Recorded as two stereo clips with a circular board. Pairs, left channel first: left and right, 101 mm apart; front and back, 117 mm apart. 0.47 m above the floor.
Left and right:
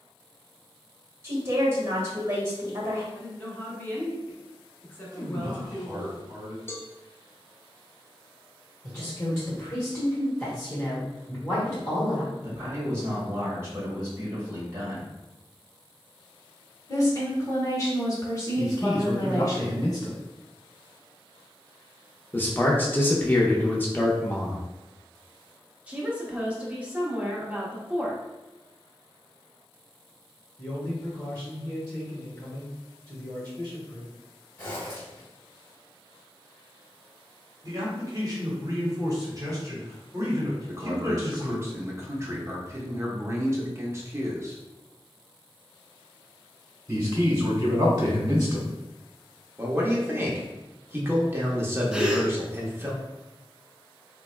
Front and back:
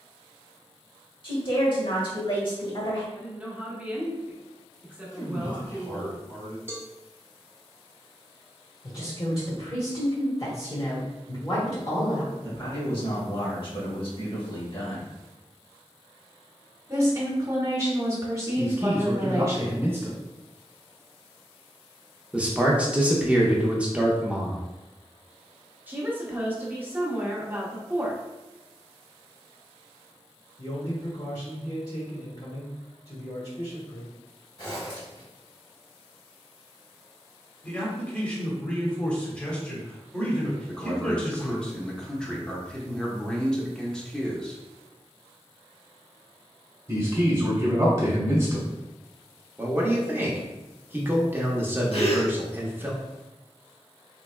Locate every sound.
1.2 s a woman speaking: 30° right, 1.6 m
3.1 s a woman speaking: 120° left, 1.0 m
5.1 s a man speaking: 45° right, 1.8 m
6.7 s a cowbell: 130° left, 0.6 m
8.8 s a woman speaking: 35° left, 1.4 m
12.4 s a man speaking: 35° right, 1.6 m
16.9 s a woman speaking: 130° left, 1.2 m
18.6 s a man speaking: 115° left, 1.7 m
22.3 s a man speaking: 120° left, 0.7 m
25.9 s a woman speaking: 140° right, 0.8 m
30.6 s a man speaking: 30° left, 1.4 m
34.6 s a zipper: 25° left, 1.7 m
37.6 s a man speaking: 75° right, 1.2 m
40.7 s a man speaking: 75° right, 0.8 m
46.9 s a man speaking: 130° right, 1.2 m
49.6 s a man speaking: 130° right, 0.7 m
51.9 s a gasp: 10° right, 0.7 m